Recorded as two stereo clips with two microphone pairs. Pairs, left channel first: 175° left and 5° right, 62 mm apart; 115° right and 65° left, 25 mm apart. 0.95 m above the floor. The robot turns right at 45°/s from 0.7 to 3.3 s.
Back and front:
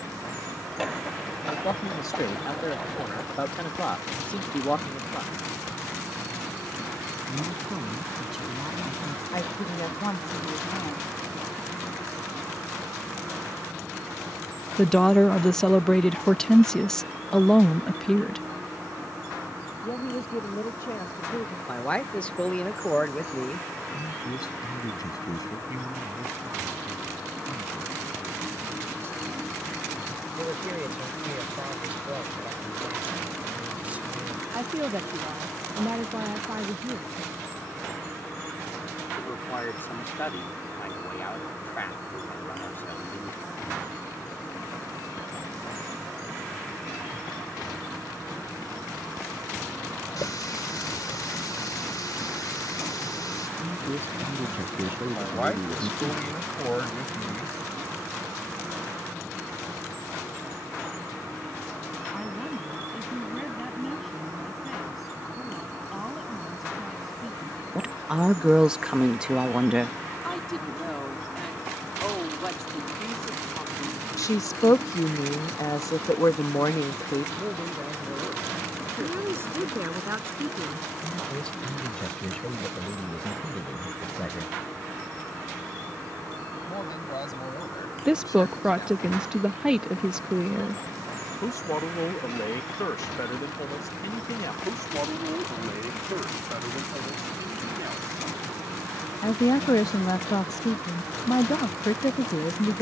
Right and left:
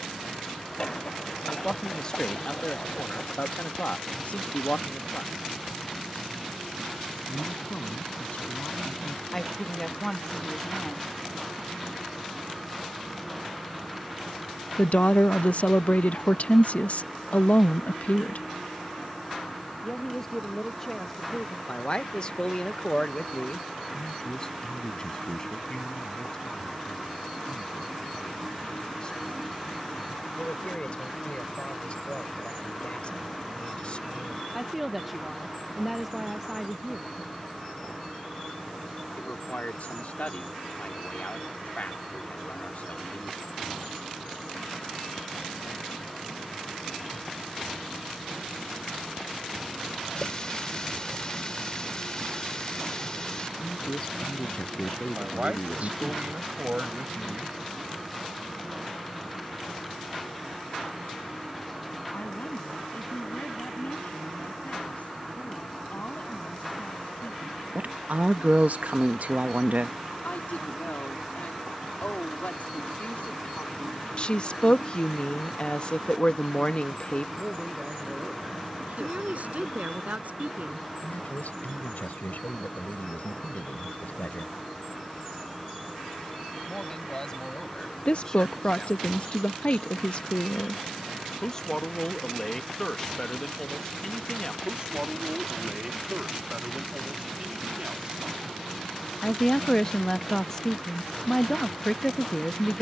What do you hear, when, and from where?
1.5 s a man speaking: 160° left; by 5.3 s 115° right
7.3 s a man speaking: 85° right
9.3 s a woman speaking: 175° left
14.8 s a woman speaking: 105° right
19.8 s a woman speaking: 175° left
21.7 s a man speaking: 125° right
23.9 s a man speaking: straight behind
25.7 s a man speaking: 55° right
30.4 s a man speaking: 70° right
34.5 s a woman speaking: 20° right
39.2 s a man speaking: 135° right
50.2 s a running tap: 175° right
53.6 s a man speaking: 60° right
55.1 s a man speaking: 100° left
62.1 s a woman speaking: 95° right
67.8 s a woman speaking: 65° left
70.2 s a woman speaking: 105° right
74.2 s a woman speaking: 160° right
77.4 s a man speaking: 50° left
79.0 s a woman speaking: 45° left
81.0 s a man speaking: 110° right
86.7 s a man speaking: straight behind
88.0 s a woman speaking: 80° right
91.4 s a man speaking: 175° right
94.6 s a man speaking: 20° left
99.2 s a woman speaking: straight behind